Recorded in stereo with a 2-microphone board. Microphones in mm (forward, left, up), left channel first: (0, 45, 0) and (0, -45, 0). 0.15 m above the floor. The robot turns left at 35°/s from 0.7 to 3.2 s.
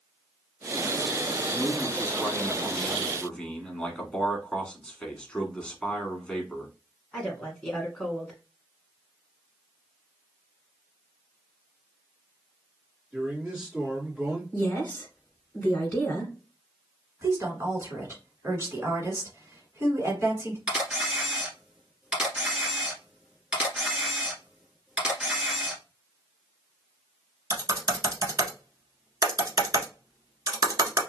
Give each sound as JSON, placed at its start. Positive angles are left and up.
{"t": 1.5, "sound": "a man speaking", "side_deg": 20, "distance_m": 1.0}
{"t": 7.1, "sound": "a woman speaking", "side_deg": 10, "distance_m": 1.2}
{"t": 13.1, "sound": "a man speaking", "side_deg": -5, "distance_m": 2.0}
{"t": 14.5, "sound": "a woman speaking", "side_deg": 20, "distance_m": 1.5}
{"t": 17.2, "sound": "a woman speaking", "side_deg": -30, "distance_m": 1.6}
{"t": 20.7, "sound": "a camera shutter", "side_deg": -10, "distance_m": 1.7}
{"t": 27.5, "sound": "typing on a keyboard", "side_deg": -45, "distance_m": 1.0}